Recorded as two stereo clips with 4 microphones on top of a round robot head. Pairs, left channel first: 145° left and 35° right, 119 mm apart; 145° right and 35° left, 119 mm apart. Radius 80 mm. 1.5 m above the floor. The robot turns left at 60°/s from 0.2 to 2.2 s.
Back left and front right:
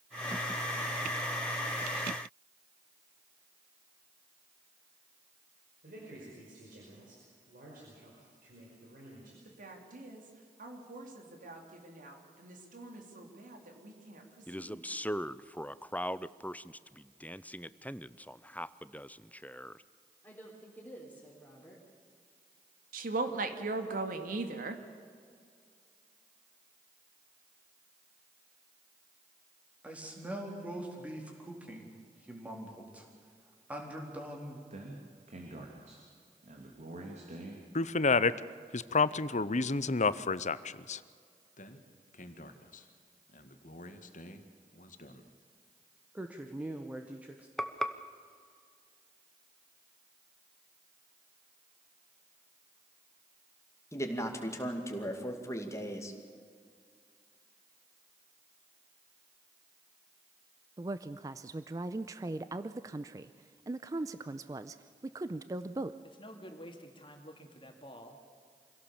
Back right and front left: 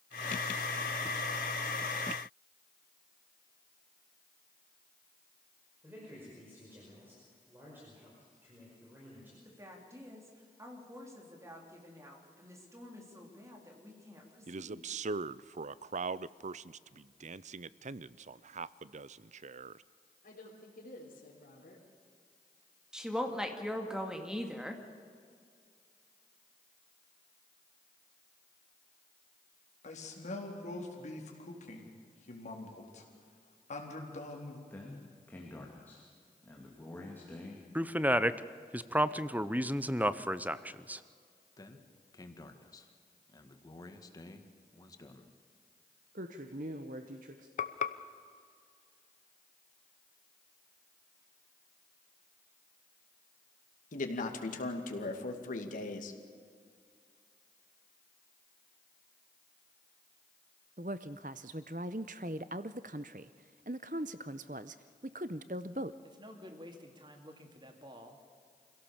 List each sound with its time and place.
5.8 s a man speaking: 35° right, 5.5 m
9.4 s a woman speaking: 30° right, 4 m
14.5 s a man speaking: 65° left, 0.5 m
20.2 s a woman speaking: 140° right, 4 m
22.9 s a woman speaking: 50° right, 2.0 m
29.8 s a man speaking: 115° right, 4 m
34.7 s a man speaking: 70° right, 3 m
37.8 s a man speaking: 115° left, 0.6 m
41.6 s a man speaking: 155° left, 1.9 m
46.1 s a woman speaking: 40° left, 1.1 m
47.6 s frying: 130° right, 0.9 m
53.9 s a man speaking: 150° right, 2.5 m
60.8 s a woman speaking: 25° left, 0.5 m
66.0 s a man speaking: 95° left, 2.5 m